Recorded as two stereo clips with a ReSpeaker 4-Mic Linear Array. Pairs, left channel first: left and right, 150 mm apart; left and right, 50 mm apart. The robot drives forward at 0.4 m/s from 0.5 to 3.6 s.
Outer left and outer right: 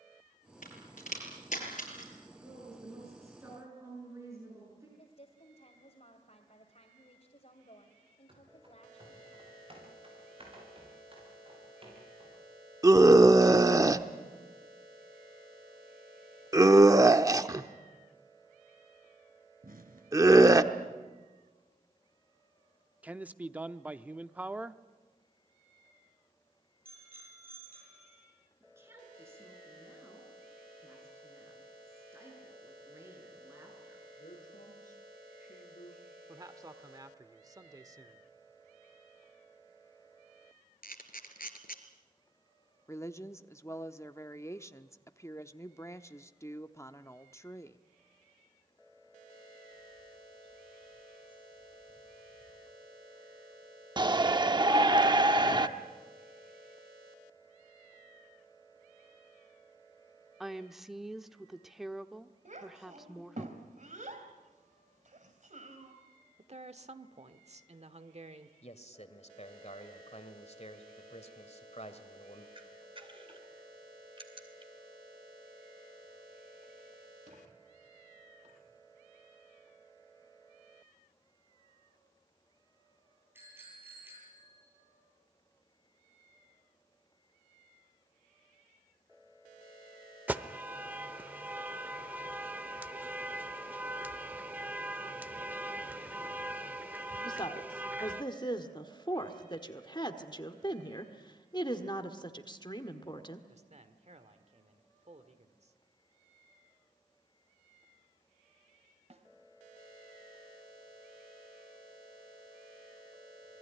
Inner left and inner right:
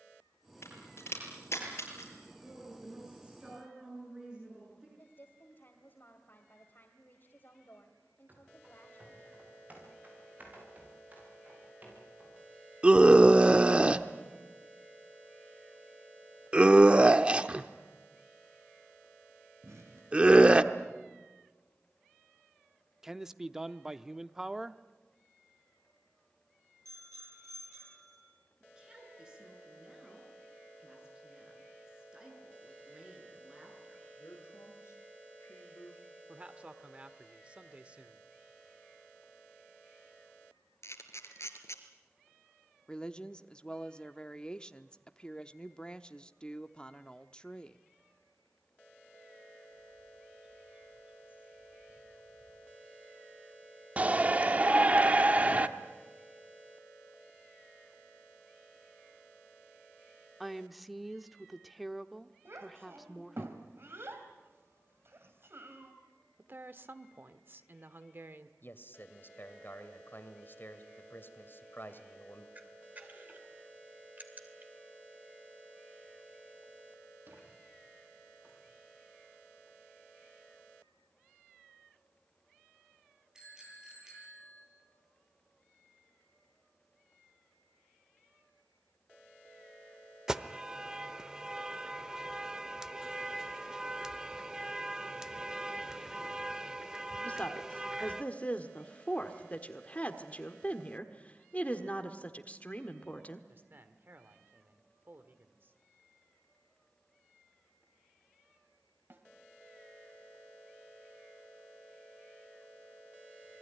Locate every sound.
0.6 s a crack: 50° left (ahead or behind), 7.5 m; by 2.1 s 55° left (ahead or behind), 7 m
2.3 s a woman speaking: 20° right (ahead or behind), 8 m
5.0 s a woman speaking: 50° left (ahead or behind), 2.5 m
8.3 s running footsteps: 35° right (ahead or behind), 8 m
12.8 s a scream: 25° right (ahead or behind), 0.9 m
19.6 s an explosion: 70° right (ahead or behind), 1.7 m
23.0 s a man speaking: 10° right (ahead or behind), 0.7 m
26.9 s a bicycle bell: 85° right, 10 m
28.6 s a woman speaking: 15° right (ahead or behind), 7 m
34.2 s a man speaking: 60° left (ahead or behind), 6.5 m
36.3 s a man speaking: 25° right (ahead or behind), 1.1 m
40.8 s a camera shutter: 75° left (ahead or behind), 2 m
42.9 s a woman speaking: 20° left (ahead or behind), 0.8 m
49.7 s a bird: 30° right (ahead or behind), 9 m
54.0 s a shout: 30° right (ahead or behind), 1.1 m
60.4 s a woman speaking: centre (ahead or behind), 0.9 m
62.5 s a child speaking: 55° right (ahead or behind), 2.5 m
66.4 s a woman speaking: 45° right (ahead or behind), 1.3 m
68.6 s a man speaking: 45° left (ahead or behind), 2 m
72.5 s a camera shutter: 35° right (ahead or behind), 2.5 m
77.3 s a squeak: 50° right (ahead or behind), 8 m
83.3 s a bicycle bell: 15° right (ahead or behind), 8 m
90.3 s an alarm: 10° right (ahead or behind), 0.9 m
97.2 s a woman speaking: 30° left (ahead or behind), 1.5 m
103.5 s a man speaking: 45° right (ahead or behind), 1.8 m
109.1 s a snare drum: 45° right (ahead or behind), 2.5 m